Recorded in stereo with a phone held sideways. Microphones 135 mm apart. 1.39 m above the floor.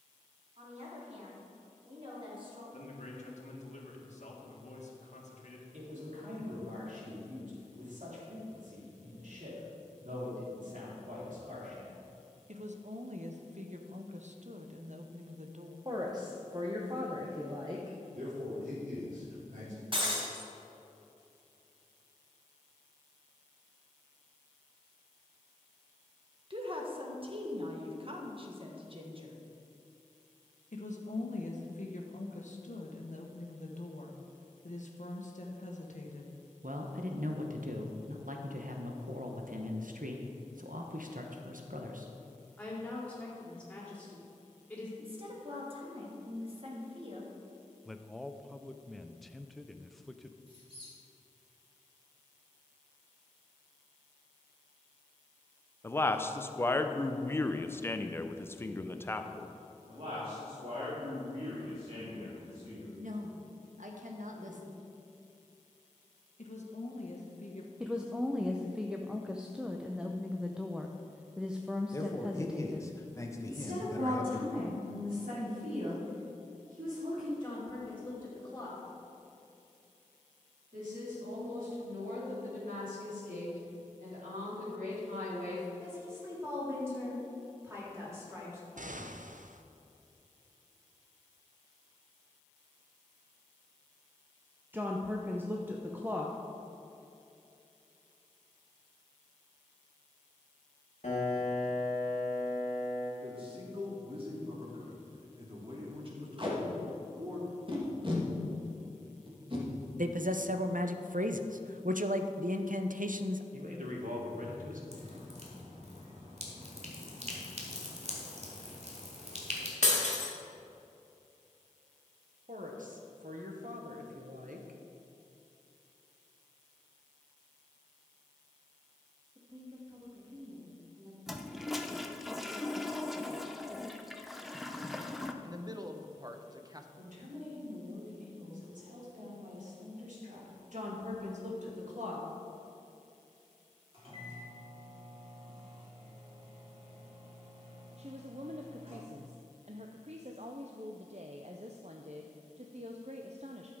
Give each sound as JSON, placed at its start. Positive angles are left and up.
{"t": 0.6, "sound": "a woman speaking", "side_deg": -60, "distance_m": 3.0}
{"t": 2.7, "sound": "a man speaking", "side_deg": 60, "distance_m": 1.8}
{"t": 5.7, "sound": "a man speaking", "side_deg": -70, "distance_m": 3.0}
{"t": 12.5, "sound": "a woman speaking", "side_deg": -60, "distance_m": 0.8}
{"t": 15.8, "sound": "a woman speaking", "side_deg": -30, "distance_m": 1.0}
{"t": 18.1, "sound": "a man speaking", "side_deg": -75, "distance_m": 3.5}
{"t": 19.9, "sound": "breaking glass", "side_deg": -40, "distance_m": 2.5}
{"t": 26.5, "sound": "a woman speaking", "side_deg": -40, "distance_m": 1.4}
{"t": 30.7, "sound": "a woman speaking", "side_deg": 65, "distance_m": 1.2}
{"t": 36.6, "sound": "a man speaking", "side_deg": -85, "distance_m": 0.9}
{"t": 42.6, "sound": "a woman speaking", "side_deg": 10, "distance_m": 3.0}
{"t": 45.0, "sound": "a woman speaking", "side_deg": -45, "distance_m": 2.0}
{"t": 47.9, "sound": "a man speaking", "side_deg": 0, "distance_m": 0.6}
{"t": 50.5, "sound": "a squeak", "side_deg": -45, "distance_m": 4.0}
{"t": 55.8, "sound": "a man speaking", "side_deg": 20, "distance_m": 0.6}
{"t": 59.9, "sound": "a man speaking", "side_deg": -50, "distance_m": 3.0}
{"t": 63.0, "sound": "a woman speaking", "side_deg": -70, "distance_m": 1.5}
{"t": 66.4, "sound": "a woman speaking", "side_deg": 60, "distance_m": 1.5}
{"t": 67.8, "sound": "a woman speaking", "side_deg": -5, "distance_m": 0.5}
{"t": 71.9, "sound": "a man speaking", "side_deg": 20, "distance_m": 1.2}
{"t": 73.5, "sound": "a woman speaking", "side_deg": -85, "distance_m": 3.0}
{"t": 77.4, "sound": "a woman speaking", "side_deg": 10, "distance_m": 2.5}
{"t": 80.7, "sound": "a woman speaking", "side_deg": -85, "distance_m": 4.0}
{"t": 85.8, "sound": "a woman speaking", "side_deg": -20, "distance_m": 3.5}
{"t": 88.8, "sound": "an explosion", "side_deg": -75, "distance_m": 0.5}
{"t": 94.7, "sound": "a woman speaking", "side_deg": -15, "distance_m": 0.7}
{"t": 101.0, "sound": "a piano", "side_deg": 60, "distance_m": 1.8}
{"t": 103.2, "sound": "a man speaking", "side_deg": -45, "distance_m": 2.5}
{"t": 106.4, "sound": "tape being pulled", "side_deg": -40, "distance_m": 1.8}
{"t": 110.0, "sound": "a man speaking", "side_deg": -80, "distance_m": 0.6}
{"t": 113.5, "sound": "a man speaking", "side_deg": -80, "distance_m": 1.8}
{"t": 114.9, "sound": "dripping", "side_deg": -55, "distance_m": 1.8}
{"t": 119.8, "sound": "breaking glass", "side_deg": 60, "distance_m": 1.6}
{"t": 122.5, "sound": "a woman speaking", "side_deg": -75, "distance_m": 1.1}
{"t": 129.3, "sound": "a woman speaking", "side_deg": -35, "distance_m": 2.5}
{"t": 131.3, "sound": "a toilet flushing", "side_deg": 0, "distance_m": 0.6}
{"t": 135.4, "sound": "a man speaking", "side_deg": -30, "distance_m": 0.7}
{"t": 137.0, "sound": "a woman speaking", "side_deg": -70, "distance_m": 3.5}
{"t": 140.7, "sound": "a woman speaking", "side_deg": -65, "distance_m": 2.0}
{"t": 143.9, "sound": "a microwave", "side_deg": -45, "distance_m": 3.5}
{"t": 148.0, "sound": "a woman speaking", "side_deg": -55, "distance_m": 0.6}